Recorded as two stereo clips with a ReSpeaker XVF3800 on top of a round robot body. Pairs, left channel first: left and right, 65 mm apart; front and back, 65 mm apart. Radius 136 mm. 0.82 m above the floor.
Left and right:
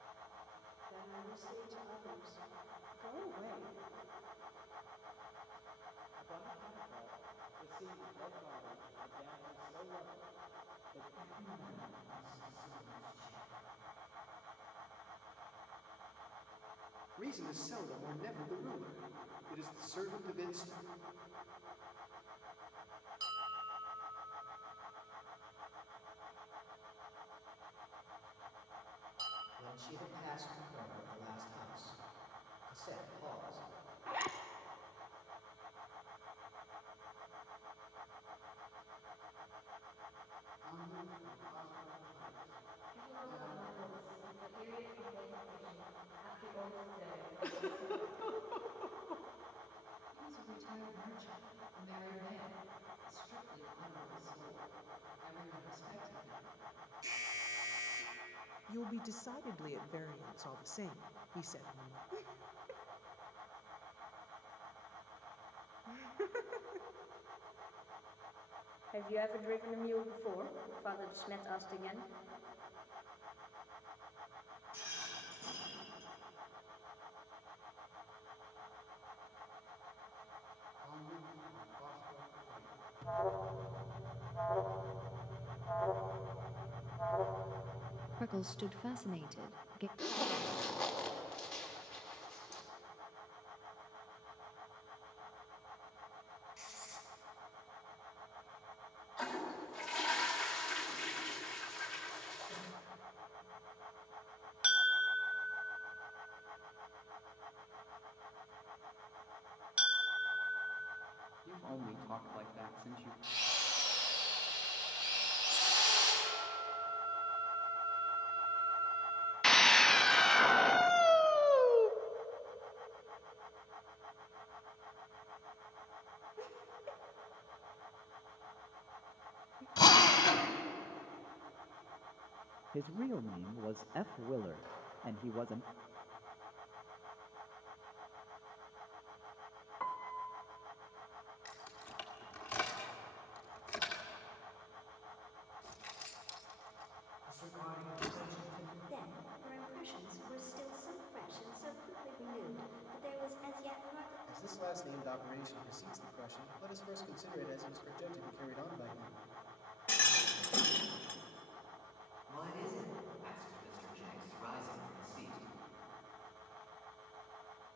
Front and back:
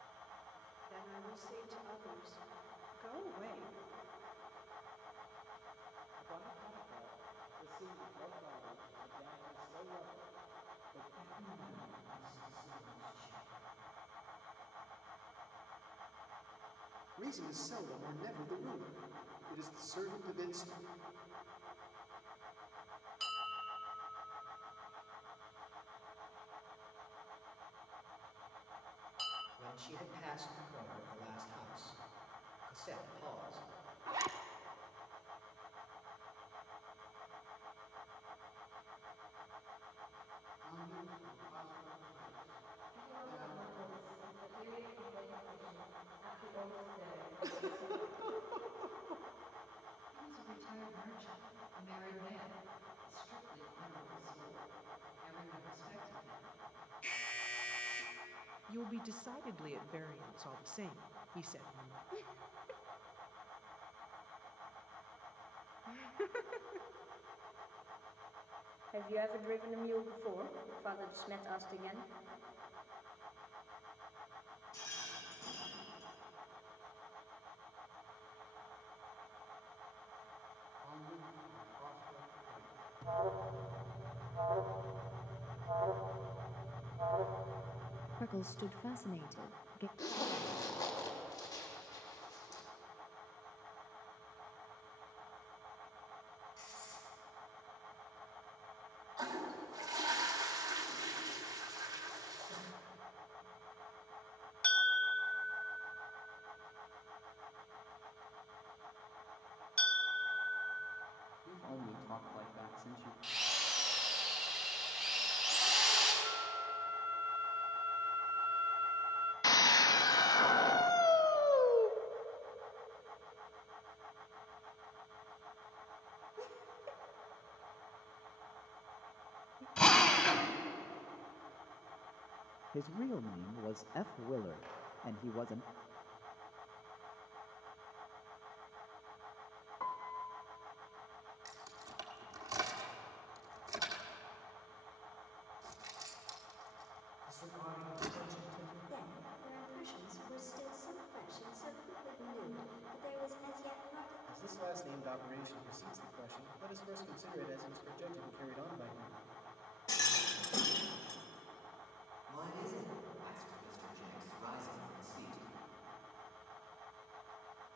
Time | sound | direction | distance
0.8 | a woman speaking | 90° right | 4 m
6.2 | a man speaking | 160° right | 2.5 m
11.2 | a man speaking | 80° right | 9.5 m
17.2 | a man speaking | 165° right | 2.5 m
23.2 | a bell | 90° right | 0.6 m
29.6 | a man speaking | 100° right | 4.5 m
34.1 | a zipper | 155° right | 0.5 m
40.6 | a man speaking | 65° right | 8.5 m
42.9 | a woman speaking | 155° right | 4.5 m
47.4 | a giggle | 160° left | 1.7 m
50.1 | a woman speaking | 60° right | 9 m
57.0 | an alarm | 70° right | 3 m
58.7 | a woman speaking | 110° left | 0.8 m
62.1 | laughter | 65° right | 1.1 m
68.9 | a woman speaking | 135° left | 1.6 m
74.7 | a rattle | 35° right | 8.5 m
80.8 | a man speaking | 125° right | 4 m
83.0 | an alarm | 175° left | 1.3 m
88.2 | a woman speaking | 15° right | 0.6 m
90.0 | a zipper | 10° left | 3.5 m
96.6 | writing | 10° right | 5 m
99.2 | a toilet flushing | 170° left | 2 m
104.6 | a bell | 45° right | 0.7 m
111.5 | a man speaking | 25° right | 2.5 m
113.2 | a drill | 95° right | 6.5 m
116.2 | a flute | 145° right | 0.5 m
119.4 | a scream | 5° left | 1.0 m
126.4 | laughter | 145° right | 2 m
129.8 | a drill | 75° left | 1.5 m
132.7 | a man speaking | 35° right | 0.5 m
134.6 | a gunshot | 105° right | 5.5 m
139.8 | a piano | 20° left | 1.4 m
141.4 | keys jangling | 160° left | 1.9 m
147.3 | a man speaking | 150° right | 5 m
148.9 | a woman speaking | 25° right | 4 m
154.3 | a man speaking | 130° left | 1.6 m
159.9 | a rattle | 25° left | 1.8 m
162.3 | a man speaking | 160° right | 9.5 m